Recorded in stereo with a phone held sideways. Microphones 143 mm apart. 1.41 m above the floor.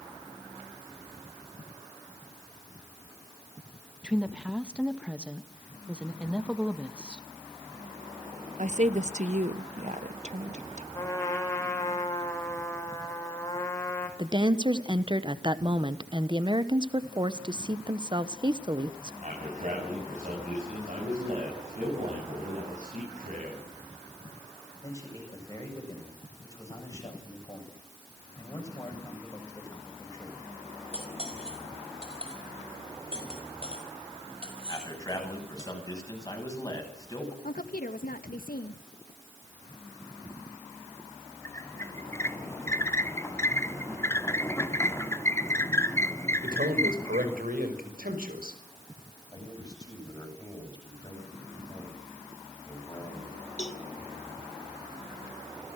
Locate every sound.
4.0 s a woman speaking: 5° right (ahead or behind), 1.2 m
8.6 s a woman speaking: 55° right (ahead or behind), 0.9 m
10.9 s a trumpet: 20° left (ahead or behind), 5 m
14.2 s a woman speaking: 35° right (ahead or behind), 0.9 m
19.2 s a man speaking: 55° right (ahead or behind), 8.5 m
24.8 s a man speaking: 25° left (ahead or behind), 8.5 m
30.9 s cutlery clinking: 45° right (ahead or behind), 5 m
34.7 s a man speaking: 25° left (ahead or behind), 8.5 m
37.4 s a woman speaking: 85° left, 1.9 m
41.5 s a squeak: 20° left (ahead or behind), 1.1 m
46.4 s a man speaking: 85° right, 5.5 m
49.3 s a man speaking: 25° left (ahead or behind), 9 m
53.6 s a cowbell: 55° left (ahead or behind), 1.7 m